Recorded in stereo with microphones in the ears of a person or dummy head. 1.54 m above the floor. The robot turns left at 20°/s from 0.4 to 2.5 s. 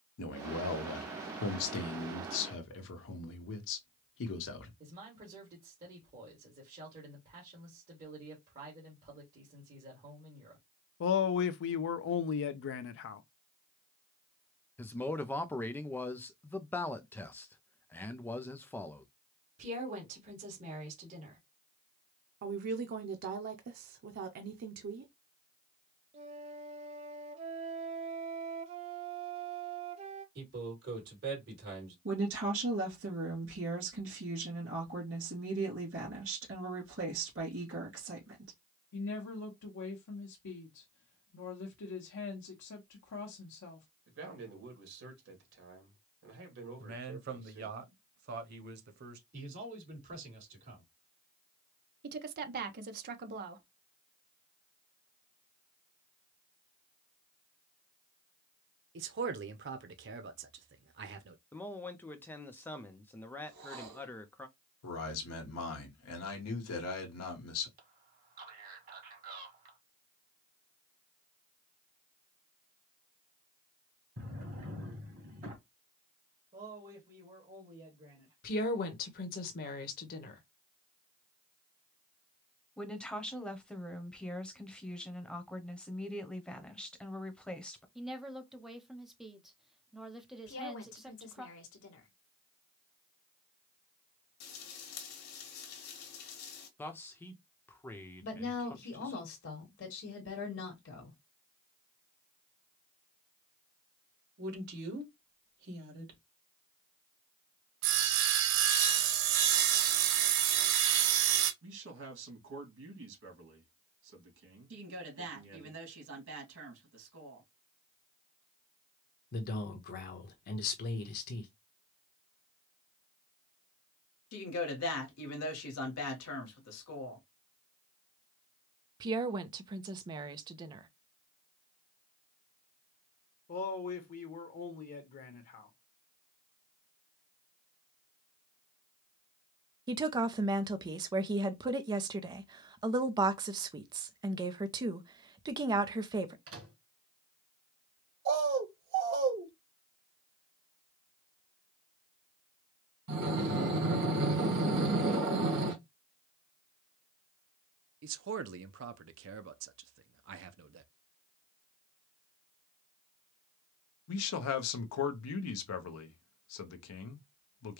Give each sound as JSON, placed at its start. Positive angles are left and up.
{"t": 0.2, "sound": "a man speaking", "azimuth_deg": 110, "distance_m": 1.1}
{"t": 4.8, "sound": "a man speaking", "side_deg": -50, "distance_m": 2.0}
{"t": 11.0, "sound": "a man speaking", "side_deg": 55, "distance_m": 0.5}
{"t": 14.8, "sound": "a man speaking", "side_deg": 5, "distance_m": 0.5}
{"t": 19.6, "sound": "a woman speaking", "side_deg": -45, "distance_m": 1.8}
{"t": 22.4, "sound": "a woman speaking", "side_deg": -55, "distance_m": 0.6}
{"t": 26.1, "sound": "a flute", "side_deg": -40, "distance_m": 0.6}
{"t": 30.4, "sound": "a man speaking", "side_deg": -60, "distance_m": 3.0}
{"t": 32.0, "sound": "a woman speaking", "side_deg": -85, "distance_m": 2.5}
{"t": 38.9, "sound": "a woman speaking", "side_deg": 70, "distance_m": 1.1}
{"t": 44.1, "sound": "a man speaking", "side_deg": -70, "distance_m": 2.0}
{"t": 46.8, "sound": "a man speaking", "side_deg": -60, "distance_m": 0.8}
{"t": 49.3, "sound": "a man speaking", "side_deg": -50, "distance_m": 3.0}
{"t": 52.0, "sound": "a woman speaking", "side_deg": -60, "distance_m": 0.9}
{"t": 59.0, "sound": "a man speaking", "side_deg": -60, "distance_m": 0.7}
{"t": 61.5, "sound": "a man speaking", "side_deg": 5, "distance_m": 0.7}
{"t": 63.5, "sound": "a whoosh", "side_deg": -60, "distance_m": 2.5}
{"t": 64.8, "sound": "a man speaking", "side_deg": 85, "distance_m": 1.4}
{"t": 67.8, "sound": "a man speaking", "side_deg": -55, "distance_m": 2.5}
{"t": 74.2, "sound": "a drawer", "side_deg": -50, "distance_m": 2.5}
{"t": 76.5, "sound": "a man speaking", "side_deg": -40, "distance_m": 1.9}
{"t": 78.4, "sound": "a woman speaking", "side_deg": 50, "distance_m": 1.1}
{"t": 82.8, "sound": "a woman speaking", "side_deg": 0, "distance_m": 0.7}
{"t": 88.0, "sound": "a woman speaking", "side_deg": -5, "distance_m": 0.8}
{"t": 90.5, "sound": "a woman speaking", "side_deg": 65, "distance_m": 1.3}
{"t": 94.4, "sound": "frying", "side_deg": 80, "distance_m": 1.5}
{"t": 96.8, "sound": "a man speaking", "side_deg": 10, "distance_m": 0.9}
{"t": 98.2, "sound": "a woman speaking", "side_deg": 70, "distance_m": 1.4}
{"t": 104.4, "sound": "a woman speaking", "side_deg": -65, "distance_m": 2.5}
{"t": 107.8, "sound": "sawing", "side_deg": -65, "distance_m": 0.8}
{"t": 111.6, "sound": "a man speaking", "side_deg": -80, "distance_m": 2.5}
{"t": 114.7, "sound": "a woman speaking", "side_deg": -80, "distance_m": 2.5}
{"t": 119.3, "sound": "a man speaking", "side_deg": 50, "distance_m": 1.1}
{"t": 124.3, "sound": "a woman speaking", "side_deg": 85, "distance_m": 1.4}
{"t": 129.0, "sound": "a woman speaking", "side_deg": -30, "distance_m": 0.6}
{"t": 133.5, "sound": "a man speaking", "side_deg": 45, "distance_m": 1.1}
{"t": 139.9, "sound": "a woman speaking", "side_deg": -30, "distance_m": 0.6}
{"t": 146.5, "sound": "a microwave", "side_deg": -70, "distance_m": 1.7}
{"t": 148.2, "sound": "a bird", "side_deg": -65, "distance_m": 2.5}
{"t": 153.1, "sound": "breathing", "side_deg": -60, "distance_m": 2.5}
{"t": 158.0, "sound": "a man speaking", "side_deg": -70, "distance_m": 0.5}
{"t": 164.1, "sound": "a man speaking", "side_deg": 80, "distance_m": 0.8}